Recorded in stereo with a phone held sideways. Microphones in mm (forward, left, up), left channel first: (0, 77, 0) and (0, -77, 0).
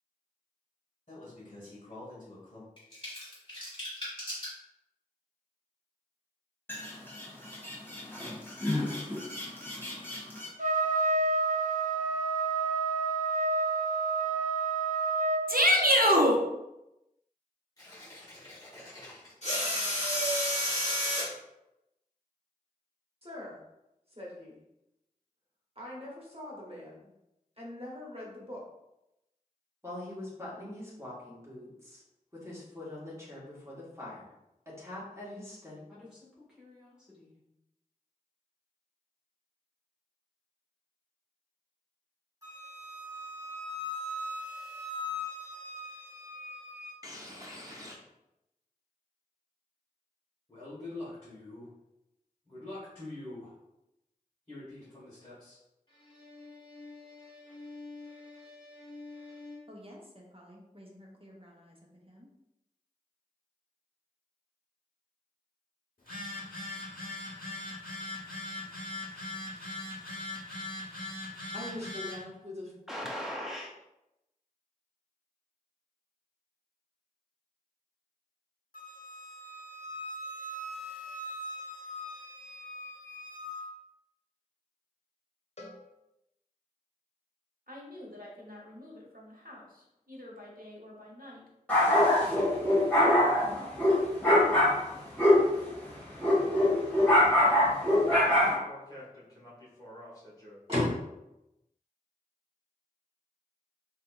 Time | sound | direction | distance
1.1 | a man speaking | 55° left (ahead or behind) | 1.4 m
2.8 | a crack | 35° left (ahead or behind) | 1.8 m
6.7 | a bird | 15° left (ahead or behind) | 1.5 m
10.6 | a trumpet | 65° right (ahead or behind) | 0.5 m
15.5 | a shout | 85° right | 0.6 m
17.8 | tearing paper | 25° left (ahead or behind) | 1.8 m
19.4 | a drill | 55° left (ahead or behind) | 1.3 m
23.2 | a woman speaking | 40° right (ahead or behind) | 1.0 m
29.8 | a woman speaking | 20° right (ahead or behind) | 1.4 m
35.9 | a woman speaking | 5° right (ahead or behind) | 1.6 m
42.4 | a flute | 25° right (ahead or behind) | 1.2 m
47.0 | a bird | 25° right (ahead or behind) | 0.6 m
50.5 | a man speaking | 30° left (ahead or behind) | 1.3 m
55.9 | a violin | 30° left (ahead or behind) | 1.3 m
59.7 | a woman speaking | 40° right (ahead or behind) | 0.6 m
66.0 | a phone buzzing | 80° left | 1.0 m
71.5 | a woman speaking | 50° right (ahead or behind) | 0.8 m
72.9 | a gunshot | 5° right (ahead or behind) | 0.5 m
78.7 | a flute | 70° left (ahead or behind) | 0.5 m
85.6 | a cowbell | 45° left (ahead or behind) | 0.6 m
87.7 | a woman speaking | 80° right | 0.9 m
91.7 | a dog barking | 10° left (ahead or behind) | 1.7 m
98.7 | a man speaking | 25° left (ahead or behind) | 1.5 m
100.7 | a door slam | 40° right (ahead or behind) | 1.7 m